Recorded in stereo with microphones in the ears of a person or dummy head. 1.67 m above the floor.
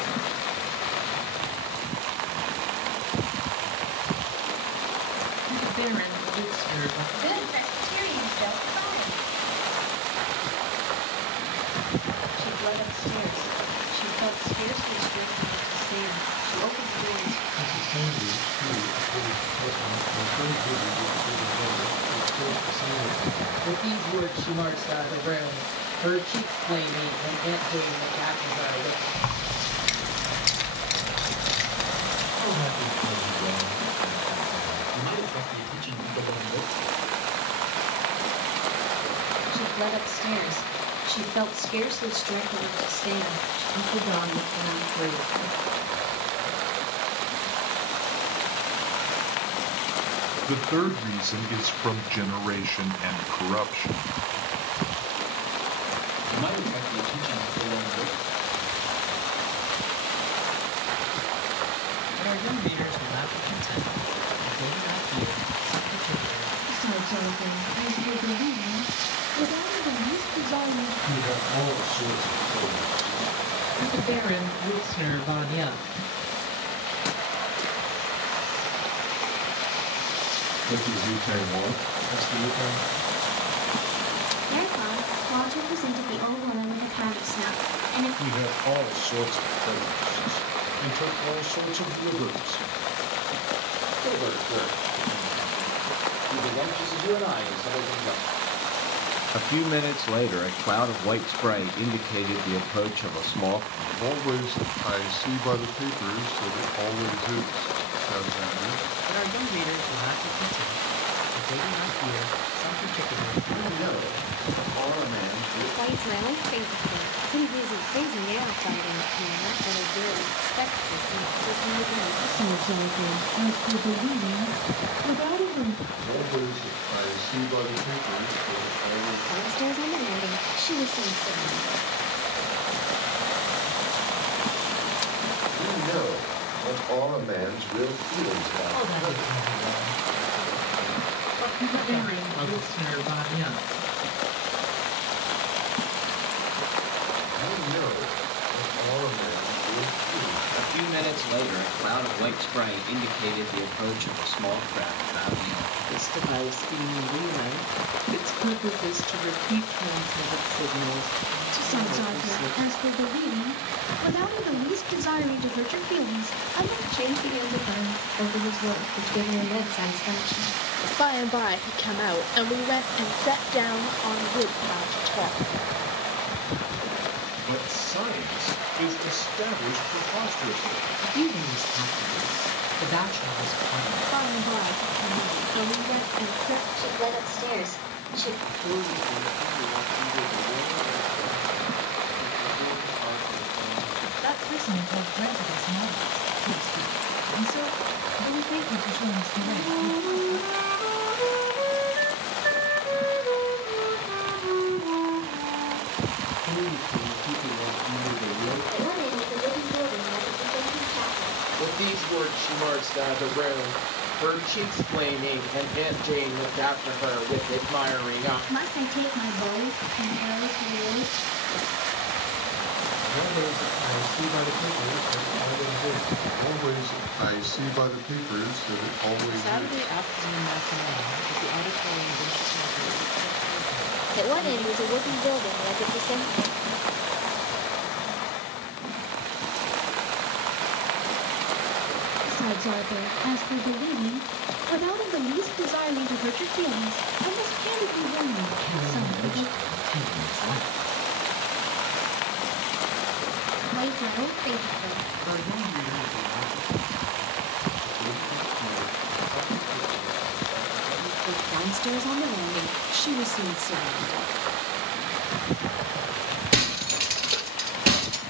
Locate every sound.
5.5 s a woman speaking: 80° right, 2.5 m
7.1 s a woman speaking: 70° right (ahead or behind), 3.5 m
12.4 s a woman speaking: 10° right (ahead or behind), 5 m
17.6 s a man speaking: 20° left (ahead or behind), 6.5 m
23.6 s a woman speaking: 10° left (ahead or behind), 5.5 m
29.1 s keys jangling: 50° left (ahead or behind), 0.9 m
32.4 s a man speaking: 5° right (ahead or behind), 7 m
34.9 s a man speaking: 45° right (ahead or behind), 3.5 m
39.5 s a woman speaking: 45° right (ahead or behind), 3 m
43.7 s a woman speaking: 5° left (ahead or behind), 4.5 m
50.5 s a man speaking: 10° right (ahead or behind), 0.7 m
56.3 s a man speaking: 35° right (ahead or behind), 3.5 m
62.2 s a man speaking: 85° right, 1.7 m
66.7 s a woman speaking: 75° right (ahead or behind), 1.0 m
71.1 s a man speaking: 20° left (ahead or behind), 7 m
73.8 s a woman speaking: 25° left (ahead or behind), 7 m
80.7 s a man speaking: 25° left (ahead or behind), 5.5 m
84.5 s a woman speaking: 50° right (ahead or behind), 3 m
88.2 s a man speaking: 30° right (ahead or behind), 1.7 m
94.0 s a man speaking: centre (ahead or behind), 3.5 m
99.3 s a man speaking: 20° left (ahead or behind), 0.5 m
103.8 s a man speaking: 10° left (ahead or behind), 0.9 m
109.1 s a man speaking: 40° left (ahead or behind), 0.7 m
113.5 s a man speaking: 15° left (ahead or behind), 3.5 m
115.8 s a woman speaking: 30° left (ahead or behind), 0.6 m
122.2 s a woman speaking: 30° right (ahead or behind), 0.9 m
125.8 s a man speaking: 70° right (ahead or behind), 2.5 m
129.3 s a woman speaking: 15° left (ahead or behind), 0.8 m
135.5 s a man speaking: 15° right (ahead or behind), 4 m
138.7 s a man speaking: 35° left (ahead or behind), 1.2 m
141.6 s a woman speaking: 25° left (ahead or behind), 5.5 m
147.3 s a man speaking: 45° right (ahead or behind), 3.5 m
150.6 s a man speaking: 55° right (ahead or behind), 2 m
155.9 s a woman speaking: 45° right (ahead or behind), 2 m
161.6 s a woman speaking: 65° right (ahead or behind), 1.2 m
166.9 s a woman speaking: 25° left (ahead or behind), 1.5 m
171.0 s a woman speaking: 15° left (ahead or behind), 0.6 m
177.4 s a man speaking: 35° right (ahead or behind), 1.9 m
181.0 s a woman speaking: 30° left (ahead or behind), 1.2 m
184.1 s a woman speaking: 40° right (ahead or behind), 1.3 m
186.8 s a woman speaking: 15° right (ahead or behind), 4.5 m
188.4 s a man speaking: 20° right (ahead or behind), 2.5 m
194.2 s a woman speaking: 60° left (ahead or behind), 1.0 m
199.4 s a flute: 15° right (ahead or behind), 1.1 m
206.2 s a man speaking: 5° left (ahead or behind), 5.5 m
208.7 s a woman speaking: 15° right (ahead or behind), 5 m
211.6 s a woman speaking: 15° right (ahead or behind), 2.5 m
218.5 s a woman speaking: 75° right (ahead or behind), 2 m
223.0 s a man speaking: 30° left (ahead or behind), 1.4 m
226.2 s a man speaking: 70° right (ahead or behind), 1.7 m
229.3 s a woman speaking: 35° left (ahead or behind), 0.5 m
234.2 s a woman speaking: 30° left (ahead or behind), 0.7 m
236.4 s a snare drum: 45° right (ahead or behind), 1.4 m
242.3 s a woman speaking: 50° right (ahead or behind), 1.2 m
248.5 s a man speaking: 80° right, 1.7 m
253.7 s a woman speaking: 20° right (ahead or behind), 2.0 m
255.2 s a man speaking: 15° right (ahead or behind), 1.7 m
261.5 s a woman speaking: 35° right (ahead or behind), 0.8 m
266.5 s breaking glass: 35° right (ahead or behind), 2.5 m